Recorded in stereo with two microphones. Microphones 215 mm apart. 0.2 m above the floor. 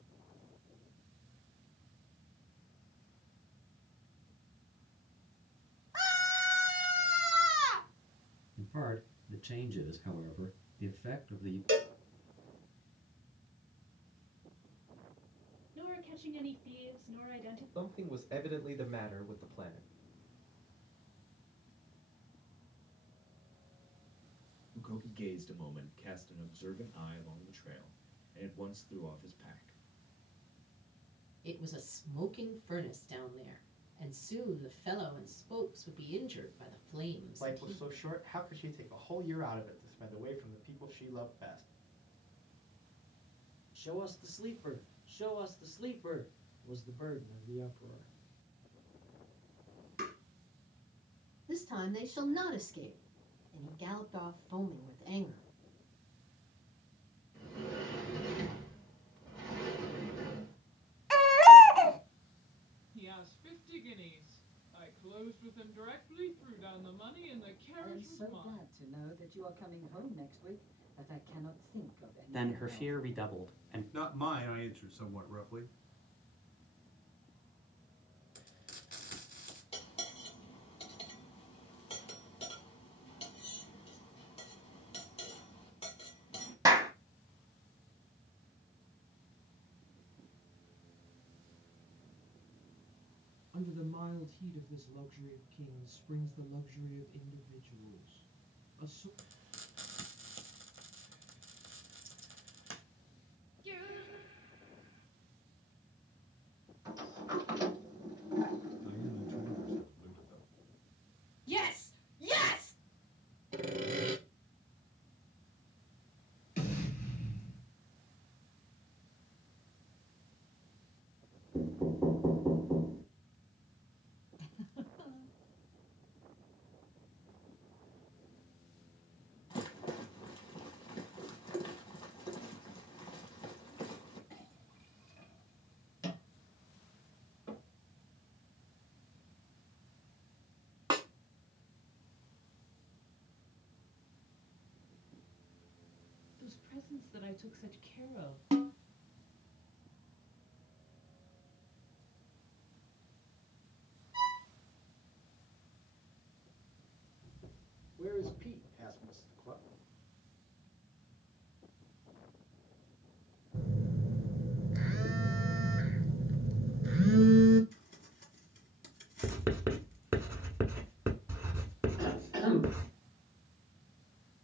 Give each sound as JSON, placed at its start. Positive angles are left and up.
{"t": 5.9, "sound": "a scream", "side_deg": -20, "distance_m": 1.0}
{"t": 8.6, "sound": "a man speaking", "side_deg": -35, "distance_m": 2.0}
{"t": 11.7, "sound": "a cowbell", "side_deg": -60, "distance_m": 0.9}
{"t": 15.8, "sound": "a woman speaking", "side_deg": -35, "distance_m": 1.9}
{"t": 17.8, "sound": "a man speaking", "side_deg": -20, "distance_m": 1.9}
{"t": 24.7, "sound": "a man speaking", "side_deg": 0, "distance_m": 1.7}
{"t": 31.4, "sound": "a woman speaking", "side_deg": -30, "distance_m": 1.6}
{"t": 37.4, "sound": "a man speaking", "side_deg": -20, "distance_m": 1.5}
{"t": 43.8, "sound": "a man speaking", "side_deg": 30, "distance_m": 1.5}
{"t": 50.0, "sound": "tapping", "side_deg": -45, "distance_m": 1.4}
{"t": 51.5, "sound": "a woman speaking", "side_deg": -25, "distance_m": 1.1}
{"t": 57.3, "sound": "a sliding door", "side_deg": 5, "distance_m": 1.5}
{"t": 61.1, "sound": "a baby crying", "side_deg": 0, "distance_m": 0.6}
{"t": 62.9, "sound": "a woman speaking", "side_deg": 25, "distance_m": 1.7}
{"t": 67.8, "sound": "a man speaking", "side_deg": -15, "distance_m": 1.2}
{"t": 72.3, "sound": "a man speaking", "side_deg": 0, "distance_m": 1.1}
{"t": 73.9, "sound": "a man speaking", "side_deg": -5, "distance_m": 1.5}
{"t": 78.3, "sound": "frying", "side_deg": 45, "distance_m": 1.5}
{"t": 79.7, "sound": "cutlery clinking", "side_deg": 30, "distance_m": 0.9}
{"t": 86.7, "sound": "a clap", "side_deg": -15, "distance_m": 0.7}
{"t": 93.5, "sound": "a woman speaking", "side_deg": -30, "distance_m": 2.5}
{"t": 99.2, "sound": "frying", "side_deg": -75, "distance_m": 0.8}
{"t": 103.6, "sound": "singing", "side_deg": -25, "distance_m": 0.9}
{"t": 106.8, "sound": "a sliding door", "side_deg": -20, "distance_m": 2.0}
{"t": 108.8, "sound": "a man speaking", "side_deg": 10, "distance_m": 2.5}
{"t": 111.5, "sound": "a shout", "side_deg": 20, "distance_m": 1.1}
{"t": 113.5, "sound": "sawing", "side_deg": -40, "distance_m": 0.7}
{"t": 116.6, "sound": "an explosion", "side_deg": 35, "distance_m": 1.4}
{"t": 121.5, "sound": "knocking", "side_deg": 0, "distance_m": 1.1}
{"t": 124.4, "sound": "a giggle", "side_deg": 30, "distance_m": 0.6}
{"t": 129.5, "sound": "a rattle", "side_deg": 25, "distance_m": 0.8}
{"t": 134.3, "sound": "a clink", "side_deg": 15, "distance_m": 1.8}
{"t": 140.9, "sound": "a snare drum", "side_deg": -20, "distance_m": 0.6}
{"t": 146.4, "sound": "a woman speaking", "side_deg": -45, "distance_m": 1.3}
{"t": 148.5, "sound": "a snare drum", "side_deg": -30, "distance_m": 0.7}
{"t": 154.1, "sound": "a violin", "side_deg": -20, "distance_m": 0.9}
{"t": 156.5, "sound": "breathing", "side_deg": 35, "distance_m": 1.2}
{"t": 158.0, "sound": "a man speaking", "side_deg": -5, "distance_m": 2.0}
{"t": 163.5, "sound": "a phone buzzing", "side_deg": -75, "distance_m": 0.8}
{"t": 167.7, "sound": "crumpling", "side_deg": 45, "distance_m": 1.2}
{"t": 169.2, "sound": "writing", "side_deg": -10, "distance_m": 1.0}
{"t": 172.0, "sound": "a cough", "side_deg": -20, "distance_m": 1.7}